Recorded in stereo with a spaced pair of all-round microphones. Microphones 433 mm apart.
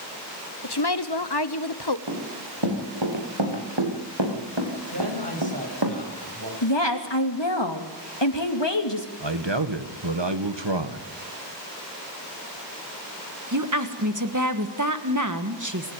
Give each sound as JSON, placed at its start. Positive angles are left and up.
{"t": 0.6, "sound": "a woman speaking", "side_deg": 60, "distance_m": 1.3}
{"t": 2.1, "sound": "running footsteps", "side_deg": -70, "distance_m": 8.5}
{"t": 4.9, "sound": "a man speaking", "side_deg": -60, "distance_m": 7.5}
{"t": 6.6, "sound": "a woman speaking", "side_deg": 75, "distance_m": 3.0}
{"t": 9.2, "sound": "a man speaking", "side_deg": -75, "distance_m": 1.9}
{"t": 13.5, "sound": "a woman speaking", "side_deg": -45, "distance_m": 1.7}